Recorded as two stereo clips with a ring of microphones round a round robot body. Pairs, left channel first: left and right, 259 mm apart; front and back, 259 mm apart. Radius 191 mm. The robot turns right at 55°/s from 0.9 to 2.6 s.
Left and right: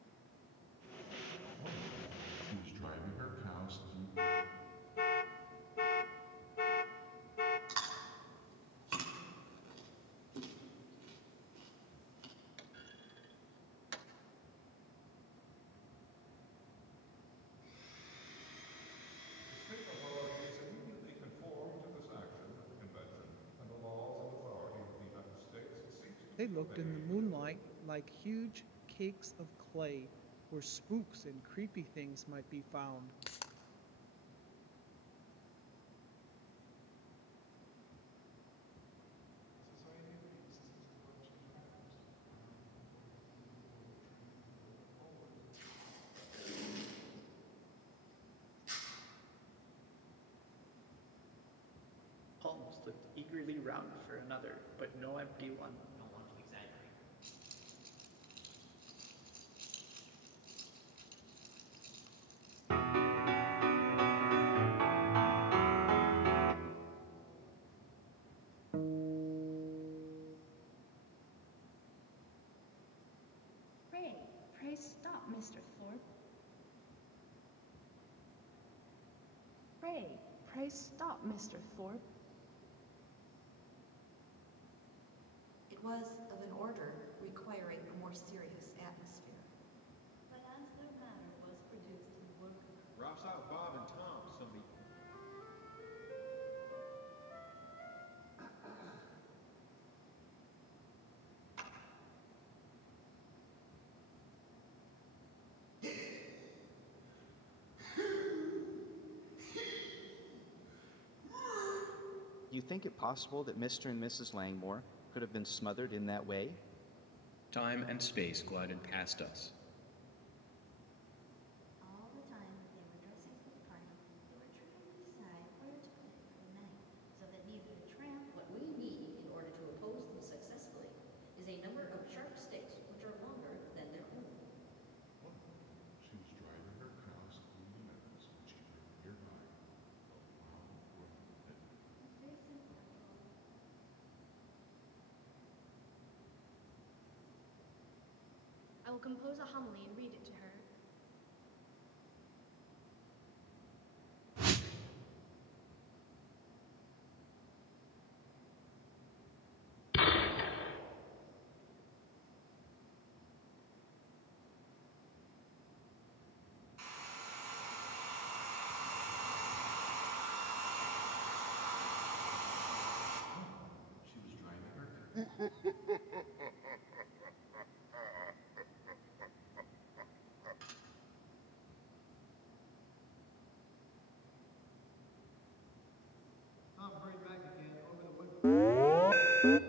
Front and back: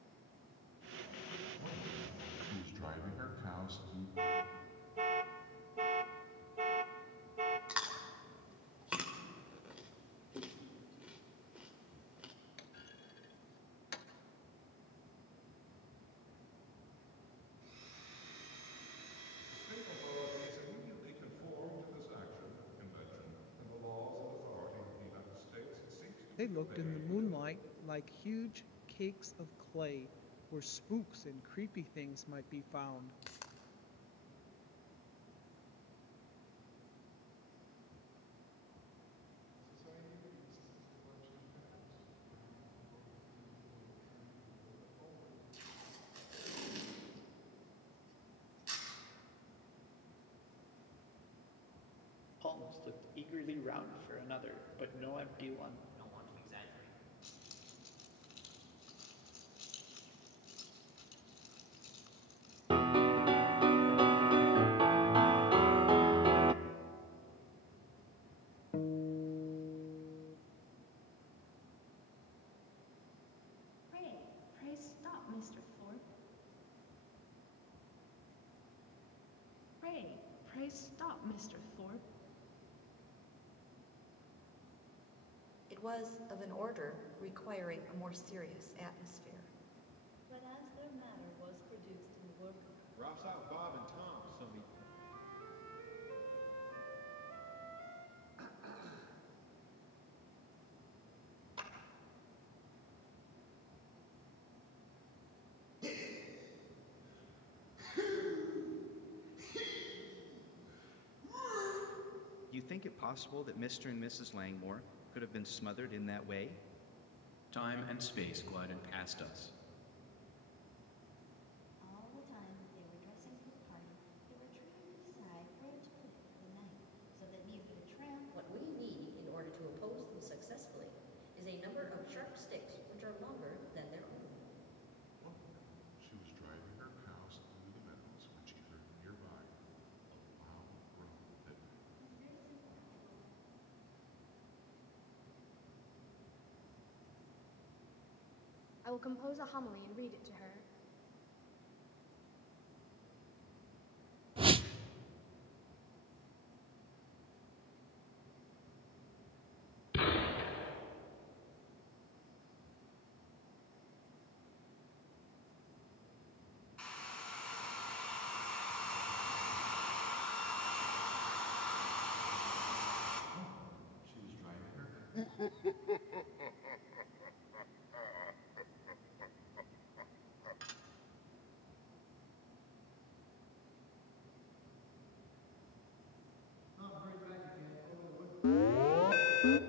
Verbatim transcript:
She's driving her cows to think about its immediately conform to this action, convention, and the laws and authority of the United States it seeks to They looked in the moonlight like huge cakes of clay where spooks and creepy things might be found. Society agrees this is a collection of matters where people go through or through going forward. Holmes looked eagerly round for another, but no empty one. Don't want to exaggerate. Pray, pray stop, Mister Thorpe. Pray, pray stop, Mister Thorpe. It was of an order requiring a more serious atmosphere. But as their matter was produced in the workroom... Drops out Bob and Tom, Sonny. Do you think it possible that Mister and Missus Langmore could have been smothered in that way? Time and space glided past us. All the time they were dressing for the party, they were trying to decide where to put it for the night, so that neither the tramp... What we need in order to oppose them successfully is a number of sharp sticks which are longer than their own. One morning, she was driving her cows through the meadows when she heard nearby a loud rumbling. It's very simple, Uncle. I will compose a homily and read it to her. She was driving her. I'm right back again over the wood.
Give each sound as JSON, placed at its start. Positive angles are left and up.
{"t": 1.6, "sound": "a man speaking", "azimuth_deg": -165, "distance_m": 5.0}
{"t": 4.2, "sound": "an alarm", "azimuth_deg": 125, "distance_m": 0.6}
{"t": 7.7, "sound": "chewing", "azimuth_deg": -95, "distance_m": 3.0}
{"t": 12.6, "sound": "a clunk", "azimuth_deg": -50, "distance_m": 1.3}
{"t": 17.6, "sound": "a blender", "azimuth_deg": -175, "distance_m": 4.0}
{"t": 19.5, "sound": "a man speaking", "azimuth_deg": -170, "distance_m": 6.5}
{"t": 26.4, "sound": "a woman speaking", "azimuth_deg": -45, "distance_m": 0.5}
{"t": 33.2, "sound": "a pop", "azimuth_deg": 50, "distance_m": 0.5}
{"t": 39.6, "sound": "a man speaking", "azimuth_deg": 130, "distance_m": 6.0}
{"t": 45.5, "sound": "tape being pulled", "azimuth_deg": -160, "distance_m": 5.0}
{"t": 52.4, "sound": "a man speaking", "azimuth_deg": -55, "distance_m": 2.5}
{"t": 55.9, "sound": "a man speaking", "azimuth_deg": -120, "distance_m": 7.0}
{"t": 57.2, "sound": "keys jangling", "azimuth_deg": -35, "distance_m": 5.0}
{"t": 62.7, "sound": "a piano", "azimuth_deg": -110, "distance_m": 0.7}
{"t": 68.7, "sound": "a guitar", "azimuth_deg": -55, "distance_m": 0.8}
{"t": 73.9, "sound": "a woman speaking", "azimuth_deg": 40, "distance_m": 1.9}
{"t": 79.8, "sound": "a woman speaking", "azimuth_deg": -15, "distance_m": 1.5}
{"t": 85.7, "sound": "a woman speaking", "azimuth_deg": -95, "distance_m": 3.0}
{"t": 90.3, "sound": "a woman speaking", "azimuth_deg": -120, "distance_m": 4.0}
{"t": 93.0, "sound": "a man speaking", "azimuth_deg": 130, "distance_m": 1.3}
{"t": 94.7, "sound": "a flute", "azimuth_deg": 170, "distance_m": 2.0}
{"t": 98.4, "sound": "throat clearing", "azimuth_deg": -170, "distance_m": 1.9}
{"t": 101.6, "sound": "a clap", "azimuth_deg": -110, "distance_m": 3.0}
{"t": 105.8, "sound": "a gasp", "azimuth_deg": -105, "distance_m": 8.5}
{"t": 112.5, "sound": "a man speaking", "azimuth_deg": 20, "distance_m": 0.7}
{"t": 117.5, "sound": "a man speaking", "azimuth_deg": 40, "distance_m": 1.3}
{"t": 121.8, "sound": "a woman speaking", "azimuth_deg": -60, "distance_m": 6.5}
{"t": 128.3, "sound": "a woman speaking", "azimuth_deg": -140, "distance_m": 4.5}
{"t": 135.2, "sound": "a man speaking", "azimuth_deg": -160, "distance_m": 3.5}
{"t": 142.0, "sound": "a woman speaking", "azimuth_deg": -135, "distance_m": 7.0}
{"t": 148.8, "sound": "a woman speaking", "azimuth_deg": -75, "distance_m": 1.7}
{"t": 154.4, "sound": "a whoosh", "azimuth_deg": -110, "distance_m": 0.5}
{"t": 159.9, "sound": "a gunshot", "azimuth_deg": 60, "distance_m": 1.7}
{"t": 166.8, "sound": "a hair dryer", "azimuth_deg": -85, "distance_m": 5.0}
{"t": 173.3, "sound": "a man speaking", "azimuth_deg": 145, "distance_m": 6.5}
{"t": 175.1, "sound": "laughter", "azimuth_deg": -40, "distance_m": 0.6}
{"t": 180.6, "sound": "dishes clattering", "azimuth_deg": -140, "distance_m": 1.6}
{"t": 186.8, "sound": "a man speaking", "azimuth_deg": 120, "distance_m": 8.5}
{"t": 188.4, "sound": "an alarm", "azimuth_deg": 10, "distance_m": 0.8}